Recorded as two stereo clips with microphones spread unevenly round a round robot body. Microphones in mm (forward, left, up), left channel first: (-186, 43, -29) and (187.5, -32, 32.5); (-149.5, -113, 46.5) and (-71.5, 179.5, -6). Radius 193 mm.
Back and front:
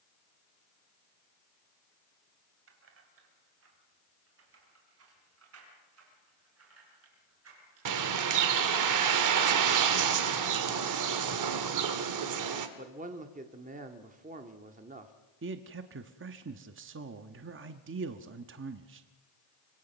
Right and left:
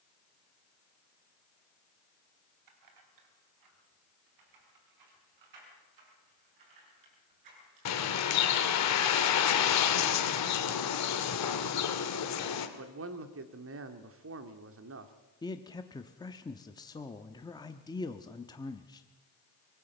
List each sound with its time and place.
2.7 s keys jangling: 50° left, 2.5 m; by 8.0 s 45° left, 6.5 m
7.8 s a bird: 55° right, 1.5 m
12.8 s a man speaking: 60° left, 1.3 m
15.4 s a man speaking: 25° right, 0.8 m